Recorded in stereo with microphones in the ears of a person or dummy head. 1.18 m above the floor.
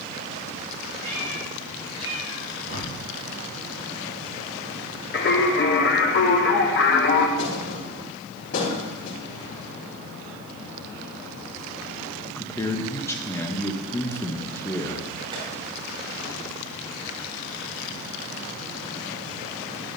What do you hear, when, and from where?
1.0 s a cat meowing: 45° right (ahead or behind), 4.5 m; by 2.5 s 35° right (ahead or behind), 4.5 m
2.6 s a whoosh: 45° right (ahead or behind), 5.5 m
5.1 s singing: 60° left (ahead or behind), 1.3 m
7.4 s a thud: 70° left (ahead or behind), 4 m
12.3 s a man speaking: 10° left (ahead or behind), 0.9 m
15.3 s tapping: 35° right (ahead or behind), 3 m